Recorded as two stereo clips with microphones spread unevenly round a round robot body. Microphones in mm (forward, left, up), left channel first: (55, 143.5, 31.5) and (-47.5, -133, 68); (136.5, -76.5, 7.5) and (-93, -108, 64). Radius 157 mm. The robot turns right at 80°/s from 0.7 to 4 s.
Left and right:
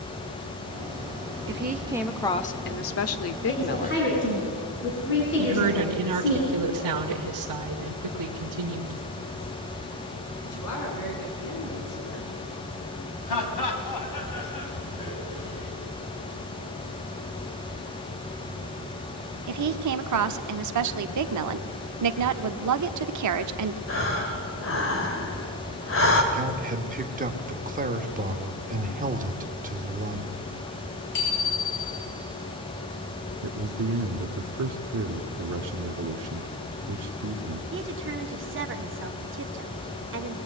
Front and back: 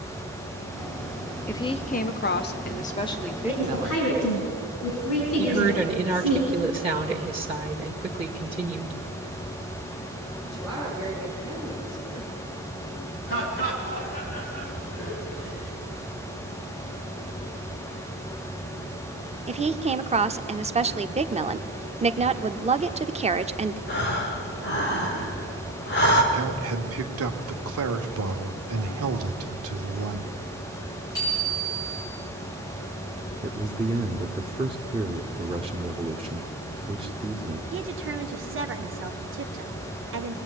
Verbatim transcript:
If he came across an especially big It's a elephant pirate with three He figures heard an together. See? inarticulate sound at his side and quickly continued. But you are a very good penman, sir. If he came across an especially big melon, McNutt would lug it to the carriage and... The cat had picked up the claret bottle and held it to the light. It was the end of the first period of the Russian Revolution, which Stephen... He had determined to sever himself from Tifto, and in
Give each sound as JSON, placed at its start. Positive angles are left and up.
{"t": 1.5, "sound": "a woman speaking", "azimuth_deg": -65, "distance_m": 1.1}
{"t": 3.5, "sound": "a woman speaking", "azimuth_deg": -20, "distance_m": 6.0}
{"t": 5.4, "sound": "a woman speaking", "azimuth_deg": -100, "distance_m": 2.0}
{"t": 10.4, "sound": "a woman speaking", "azimuth_deg": 95, "distance_m": 6.5}
{"t": 13.3, "sound": "laughter", "azimuth_deg": 60, "distance_m": 4.0}
{"t": 19.5, "sound": "a woman speaking", "azimuth_deg": -105, "distance_m": 1.2}
{"t": 23.9, "sound": "breathing", "azimuth_deg": 35, "distance_m": 3.0}
{"t": 26.3, "sound": "a man speaking", "azimuth_deg": -170, "distance_m": 1.8}
{"t": 31.1, "sound": "a bicycle bell", "azimuth_deg": 85, "distance_m": 8.5}
{"t": 33.4, "sound": "a man speaking", "azimuth_deg": -100, "distance_m": 1.5}
{"t": 37.7, "sound": "a woman speaking", "azimuth_deg": -150, "distance_m": 1.8}